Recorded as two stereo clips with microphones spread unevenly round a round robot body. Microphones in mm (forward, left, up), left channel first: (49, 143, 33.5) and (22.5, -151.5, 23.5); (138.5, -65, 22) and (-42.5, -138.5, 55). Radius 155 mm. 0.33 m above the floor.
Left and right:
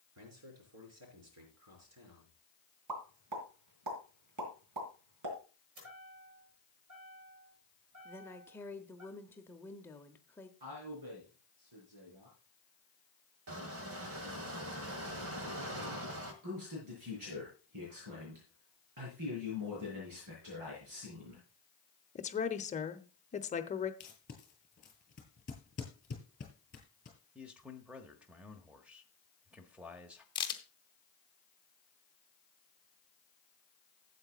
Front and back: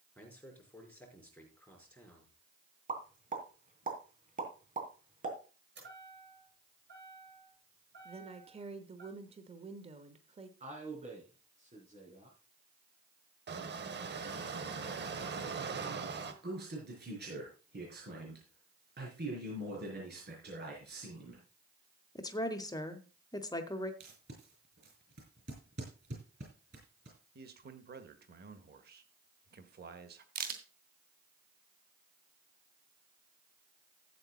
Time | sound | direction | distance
0.1 | a man speaking | 60° right | 4.5 m
2.9 | a pop | 105° right | 3 m
5.8 | a chime | 130° right | 7.5 m
8.1 | a woman speaking | 165° left | 1.0 m
10.6 | a man speaking | 105° right | 4.5 m
13.5 | a squeak | 130° right | 1.5 m
16.4 | a man speaking | 125° right | 5 m
22.1 | a woman speaking | 40° left | 0.9 m
24.0 | tape being pulled | 150° left | 3.5 m
27.4 | a man speaking | 175° right | 1.4 m
30.4 | a crack | 160° left | 1.5 m